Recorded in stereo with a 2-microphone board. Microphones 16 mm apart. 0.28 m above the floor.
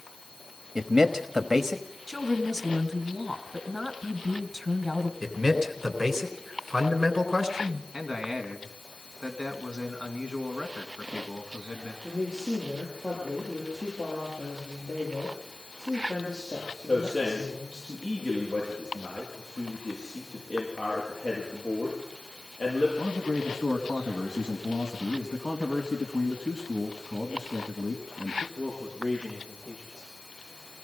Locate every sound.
0.8 s a man speaking: 25° right (ahead or behind), 1.2 m
2.1 s a woman speaking: 15° right (ahead or behind), 2.5 m
5.2 s a man speaking: 30° right (ahead or behind), 3.5 m
7.9 s a man speaking: 55° right (ahead or behind), 3 m
12.0 s a woman speaking: 25° right (ahead or behind), 9.5 m
16.9 s a man speaking: 40° right (ahead or behind), 8 m
23.0 s a man speaking: 55° right (ahead or behind), 2.5 m
28.6 s a man speaking: 65° right (ahead or behind), 8.5 m